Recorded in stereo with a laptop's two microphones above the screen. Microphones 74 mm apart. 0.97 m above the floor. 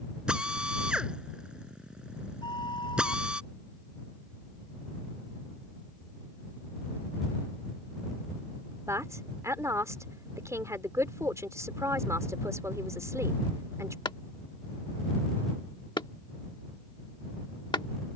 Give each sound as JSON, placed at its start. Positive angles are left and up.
{"t": 0.3, "sound": "a drill", "side_deg": -10}
{"t": 2.4, "sound": "a flute", "side_deg": 85}
{"t": 8.9, "sound": "a man speaking", "side_deg": -40}
{"t": 14.1, "sound": "a clap", "side_deg": 75}